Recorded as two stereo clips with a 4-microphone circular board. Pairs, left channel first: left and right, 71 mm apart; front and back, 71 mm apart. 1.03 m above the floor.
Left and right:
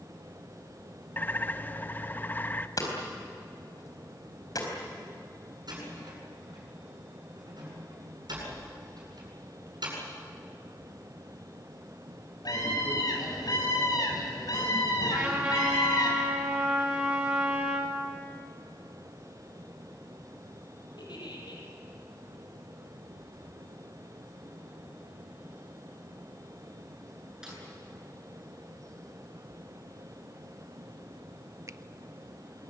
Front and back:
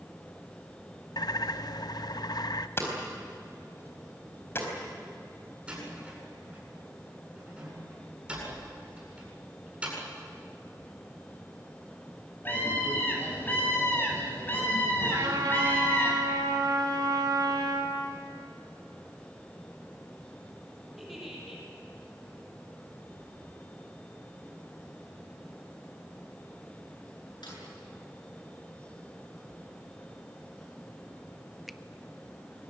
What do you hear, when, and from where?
1.2 s a bird: 25° left, 0.7 m
2.8 s hammering: 55° left, 4.5 m
5.7 s a door slam: 105° right, 8 m
12.4 s a scream: 65° left, 8.5 m
15.1 s a trumpet: 160° right, 5.5 m
21.0 s a giggle: 95° left, 6.5 m
27.4 s a snare drum: 10° right, 10 m
31.7 s a finger snap: 90° right, 0.7 m